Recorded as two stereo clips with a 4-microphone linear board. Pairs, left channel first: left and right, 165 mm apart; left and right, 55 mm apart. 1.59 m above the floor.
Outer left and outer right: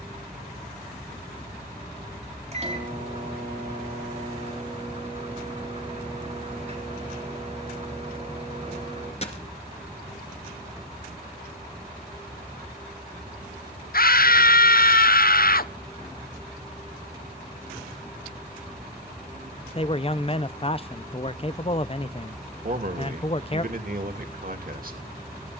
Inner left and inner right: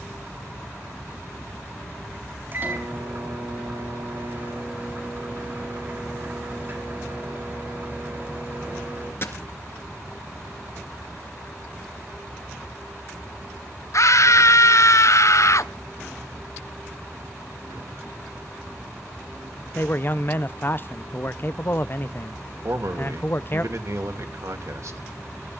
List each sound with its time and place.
2.5 s a microwave: 40° right (ahead or behind), 3.5 m
9.2 s a dropped coin: 40° left (ahead or behind), 2 m
13.9 s a scream: 65° left (ahead or behind), 0.8 m
19.8 s a man speaking: 35° left (ahead or behind), 0.6 m
22.6 s a man speaking: 60° right (ahead or behind), 2 m